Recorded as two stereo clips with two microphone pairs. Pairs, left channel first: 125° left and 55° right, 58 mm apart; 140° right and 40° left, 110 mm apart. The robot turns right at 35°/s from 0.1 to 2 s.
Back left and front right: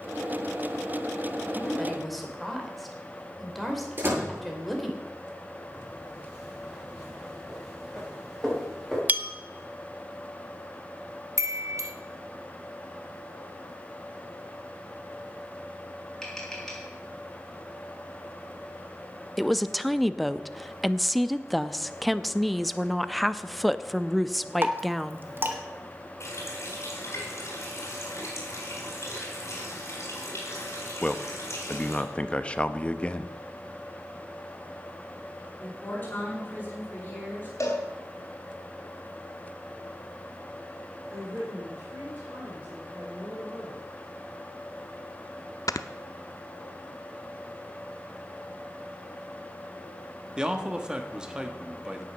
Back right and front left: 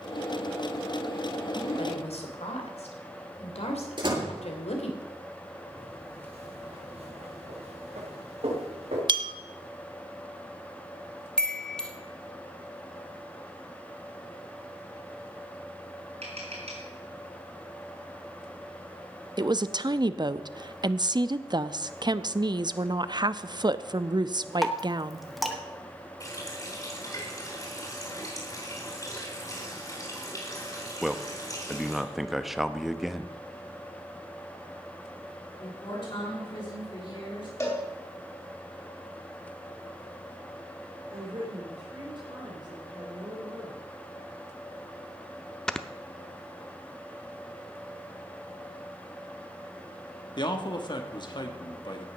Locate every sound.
1.5 s a woman speaking: 165° right, 2.5 m; by 5.0 s 145° right, 2.5 m
4.0 s a door slam: 5° right, 7.5 m
5.7 s footsteps: 15° left, 5.5 m; by 9.0 s 35° left, 6 m
9.1 s a bell: straight ahead, 0.9 m
11.4 s a chime: 60° right, 1.5 m
16.2 s tapping: 40° left, 4.5 m
19.4 s a woman speaking: 35° left, 0.5 m
24.6 s dripping: 55° right, 1.4 m
26.2 s a running tap: 160° left, 4 m
31.0 s a man speaking: 120° left, 0.7 m
35.6 s a woman speaking: straight behind, 6.5 m
37.6 s a cowbell: 155° left, 3 m
41.1 s a woman speaking: straight ahead, 3 m
45.7 s snoring: 135° left, 0.6 m
50.4 s a man speaking: 125° right, 1.5 m